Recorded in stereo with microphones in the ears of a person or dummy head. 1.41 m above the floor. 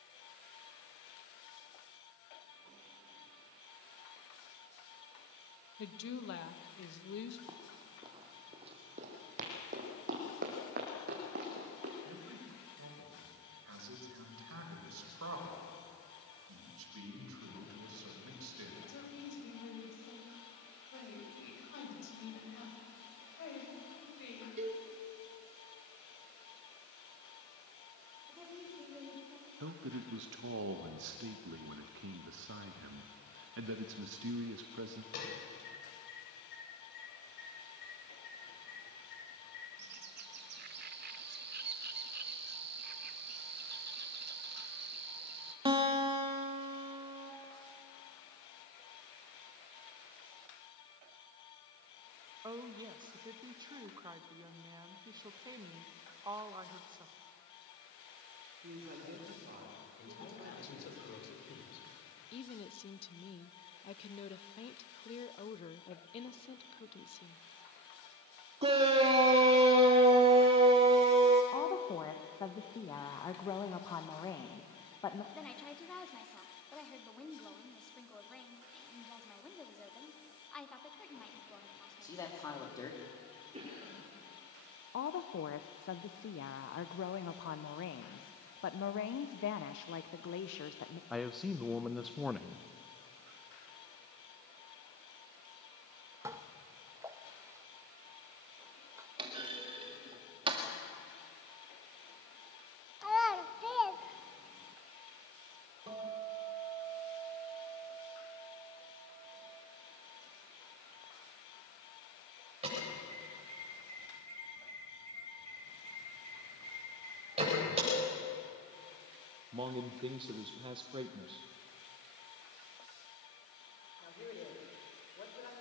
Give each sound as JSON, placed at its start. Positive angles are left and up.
{"t": 5.8, "sound": "a woman speaking", "side_deg": 65, "distance_m": 1.5}
{"t": 7.5, "sound": "running footsteps", "side_deg": -20, "distance_m": 2.5}
{"t": 12.1, "sound": "a man speaking", "side_deg": -85, "distance_m": 5.0}
{"t": 18.8, "sound": "a woman speaking", "side_deg": 70, "distance_m": 9.0}
{"t": 24.6, "sound": "a cowbell", "side_deg": -40, "distance_m": 1.9}
{"t": 28.3, "sound": "a woman speaking", "side_deg": -5, "distance_m": 6.0}
{"t": 29.6, "sound": "a man speaking", "side_deg": -65, "distance_m": 1.1}
{"t": 35.1, "sound": "an alarm", "side_deg": 55, "distance_m": 9.5}
{"t": 39.8, "sound": "a bird", "side_deg": -55, "distance_m": 0.6}
{"t": 45.6, "sound": "a guitar", "side_deg": -25, "distance_m": 1.8}
{"t": 52.4, "sound": "a woman speaking", "side_deg": -20, "distance_m": 1.3}
{"t": 58.6, "sound": "a man speaking", "side_deg": -50, "distance_m": 4.5}
{"t": 60.0, "sound": "a man speaking", "side_deg": 55, "distance_m": 5.0}
{"t": 62.3, "sound": "a woman speaking", "side_deg": 30, "distance_m": 0.8}
{"t": 68.6, "sound": "a shout", "side_deg": -30, "distance_m": 1.4}
{"t": 71.5, "sound": "a woman speaking", "side_deg": 25, "distance_m": 1.3}
{"t": 75.3, "sound": "a woman speaking", "side_deg": 5, "distance_m": 2.0}
{"t": 82.0, "sound": "a man speaking", "side_deg": 20, "distance_m": 3.5}
{"t": 83.5, "sound": "a cough", "side_deg": -35, "distance_m": 4.5}
{"t": 84.9, "sound": "a woman speaking", "side_deg": 65, "distance_m": 1.0}
{"t": 91.1, "sound": "a man speaking", "side_deg": 0, "distance_m": 0.6}
{"t": 96.2, "sound": "dishes clattering", "side_deg": -15, "distance_m": 0.8}
{"t": 99.2, "sound": "a clunk", "side_deg": -30, "distance_m": 2.0}
{"t": 103.0, "sound": "a child speaking", "side_deg": 0, "distance_m": 0.8}
{"t": 105.9, "sound": "a guitar", "side_deg": -25, "distance_m": 4.0}
{"t": 112.6, "sound": "an alarm", "side_deg": -35, "distance_m": 8.0}
{"t": 117.9, "sound": "a cowbell", "side_deg": 30, "distance_m": 1.8}
{"t": 119.5, "sound": "a man speaking", "side_deg": -30, "distance_m": 0.9}
{"t": 124.0, "sound": "a man speaking", "side_deg": 45, "distance_m": 5.0}